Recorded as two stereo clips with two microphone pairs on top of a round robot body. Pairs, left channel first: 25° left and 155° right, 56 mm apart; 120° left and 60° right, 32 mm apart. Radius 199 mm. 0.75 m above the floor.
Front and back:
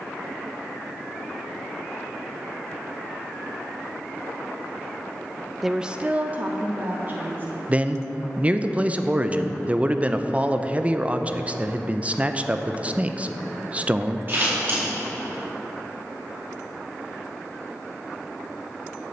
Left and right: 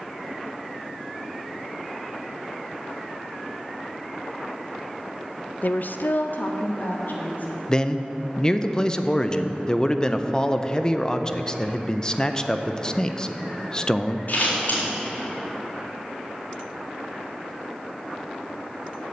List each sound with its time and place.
5.6 s a woman speaking: 110° left, 0.6 m; by 7.6 s 150° left, 1.9 m
7.7 s a man speaking: 155° left, 0.8 m
14.3 s scissors: 145° left, 4 m